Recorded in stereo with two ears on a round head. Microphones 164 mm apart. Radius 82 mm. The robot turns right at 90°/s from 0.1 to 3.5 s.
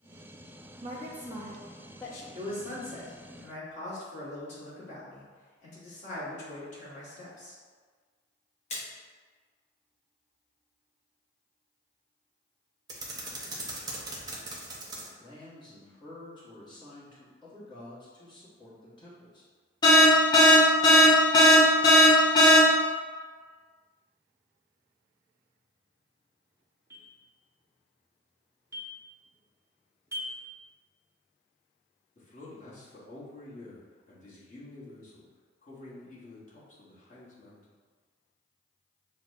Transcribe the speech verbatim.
Margaret smiled, but she... It was sunset, and I paused for a little to look about me and to decide which way to turn my steps. Lambs and herds were assigned to other gods to support their temples. The flood lasts for over a year and is universal, covering even the tops of the highest mountain.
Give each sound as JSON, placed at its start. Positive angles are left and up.
{"t": 0.8, "sound": "a woman speaking", "azimuth_deg": -85, "distance_m": 0.5}
{"t": 2.3, "sound": "a man speaking", "azimuth_deg": -35, "distance_m": 1.5}
{"t": 8.7, "sound": "a splash", "side_deg": 40, "distance_m": 0.9}
{"t": 12.9, "sound": "typing on a keyboard", "side_deg": -20, "distance_m": 0.8}
{"t": 15.2, "sound": "a man speaking", "side_deg": 25, "distance_m": 1.2}
{"t": 19.8, "sound": "an alarm", "side_deg": 20, "distance_m": 0.7}
{"t": 26.9, "sound": "a bell", "side_deg": -20, "distance_m": 0.8}
{"t": 32.1, "sound": "a man speaking", "side_deg": 40, "distance_m": 1.2}